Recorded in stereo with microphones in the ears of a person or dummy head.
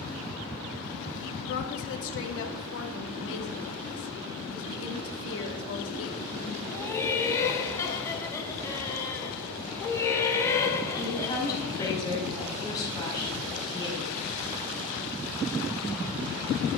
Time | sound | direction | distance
1.4 | a woman speaking | 65° left (ahead or behind) | 1.0 m
6.7 | laughter | 15° left (ahead or behind) | 0.7 m
10.9 | a woman speaking | 25° left (ahead or behind) | 4 m